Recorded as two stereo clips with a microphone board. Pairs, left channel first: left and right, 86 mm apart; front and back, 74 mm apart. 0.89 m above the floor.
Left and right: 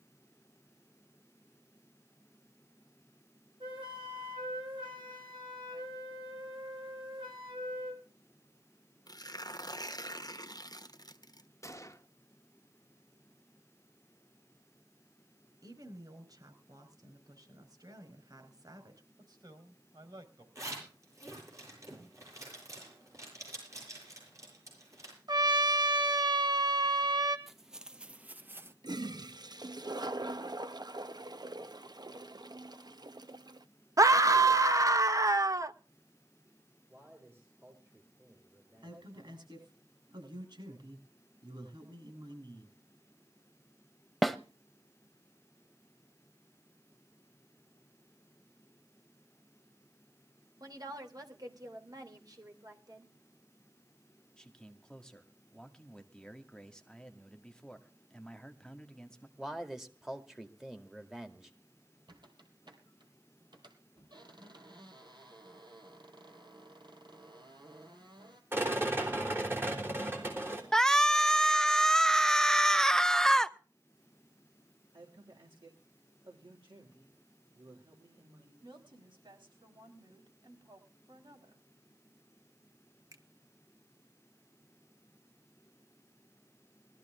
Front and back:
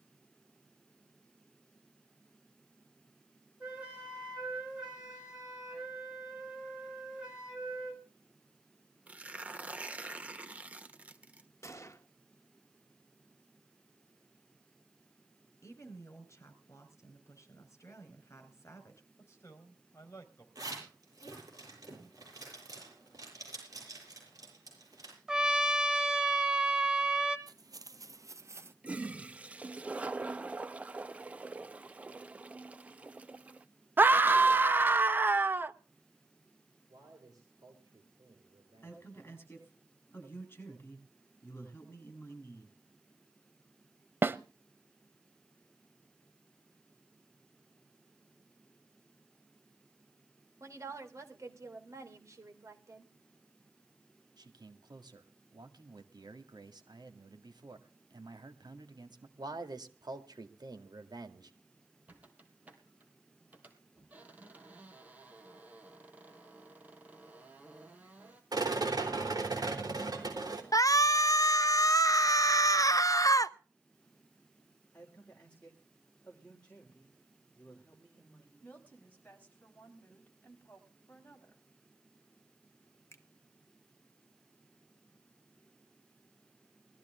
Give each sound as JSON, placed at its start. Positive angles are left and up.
{"t": 3.6, "sound": "a flute", "azimuth_deg": -100, "distance_m": 4.5}
{"t": 9.1, "sound": "tearing paper", "azimuth_deg": 115, "distance_m": 1.1}
{"t": 11.6, "sound": "a gunshot", "azimuth_deg": 45, "distance_m": 1.0}
{"t": 15.6, "sound": "a woman speaking", "azimuth_deg": -50, "distance_m": 4.0}
{"t": 19.2, "sound": "a man speaking", "azimuth_deg": -55, "distance_m": 4.0}
{"t": 20.6, "sound": "a zipper", "azimuth_deg": -140, "distance_m": 8.5}
{"t": 25.3, "sound": "a trumpet", "azimuth_deg": -100, "distance_m": 1.2}
{"t": 27.5, "sound": "footsteps", "azimuth_deg": -175, "distance_m": 1.6}
{"t": 28.8, "sound": "a toilet flushing", "azimuth_deg": -110, "distance_m": 0.7}
{"t": 34.0, "sound": "a scream", "azimuth_deg": -125, "distance_m": 0.9}
{"t": 36.9, "sound": "a man speaking", "azimuth_deg": -150, "distance_m": 4.5}
{"t": 38.8, "sound": "a man speaking", "azimuth_deg": -60, "distance_m": 9.0}
{"t": 44.2, "sound": "a snare drum", "azimuth_deg": 180, "distance_m": 0.7}
{"t": 50.6, "sound": "a woman speaking", "azimuth_deg": -130, "distance_m": 3.0}
{"t": 54.4, "sound": "a man speaking", "azimuth_deg": 170, "distance_m": 1.8}
{"t": 59.4, "sound": "a man speaking", "azimuth_deg": -175, "distance_m": 2.0}
{"t": 62.1, "sound": "a squeak", "azimuth_deg": -110, "distance_m": 2.5}
{"t": 68.5, "sound": "a rattle", "azimuth_deg": -150, "distance_m": 3.5}
{"t": 70.7, "sound": "a shout", "azimuth_deg": 10, "distance_m": 0.6}
{"t": 74.9, "sound": "a man speaking", "azimuth_deg": -70, "distance_m": 4.0}
{"t": 78.6, "sound": "a woman speaking", "azimuth_deg": -65, "distance_m": 4.5}
{"t": 83.1, "sound": "a finger snap", "azimuth_deg": -45, "distance_m": 1.2}